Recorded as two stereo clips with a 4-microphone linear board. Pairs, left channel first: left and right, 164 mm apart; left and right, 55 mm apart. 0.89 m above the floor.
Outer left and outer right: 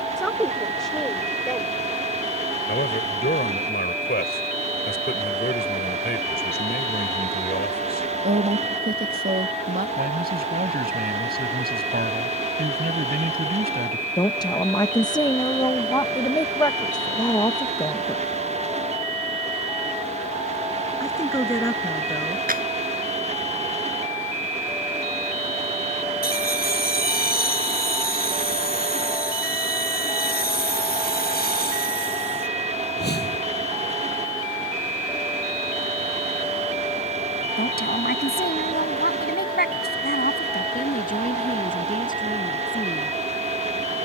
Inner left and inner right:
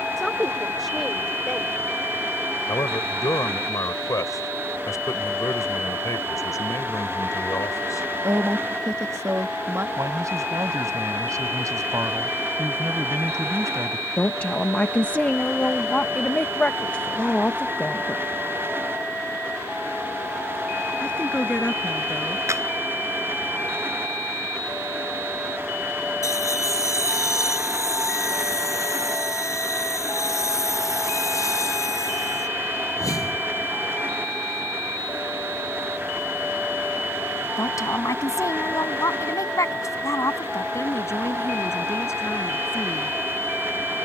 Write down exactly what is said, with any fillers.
Something can change eventually. However, Durham, at my request, has put my advertisement in the papers, which enabling him to the office. Oh, my pathetic soul. My, why, Missus Rogers, ma'am, said Missus Bartle. You've never been introduced, I do. Don't tell him I can sing or he'll want me to make records for that awful dog. I think I'll get up now, though. Don't tell him I can sing or he'll want me to make records for that awful dog. Then they joined hands and danced around, singing.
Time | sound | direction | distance
0.2 | a woman speaking | 5° left (ahead or behind) | ?
2.7 | a man speaking | 75° left (ahead or behind) | ?
8.2 | a woman speaking | 60° right (ahead or behind) | ?
10.0 | a man speaking | 70° right (ahead or behind) | ?
14.2 | a woman speaking | 25° left (ahead or behind) | ?
21.0 | a woman speaking | 20° left (ahead or behind) | ?
22.5 | a clap | 60° right (ahead or behind) | ?
26.2 | laughter | 70° left (ahead or behind) | ?
33.0 | a whoosh | 85° left | ?
37.6 | a woman speaking | 70° left (ahead or behind) | ?
40.7 | a woman speaking | 55° left (ahead or behind) | ?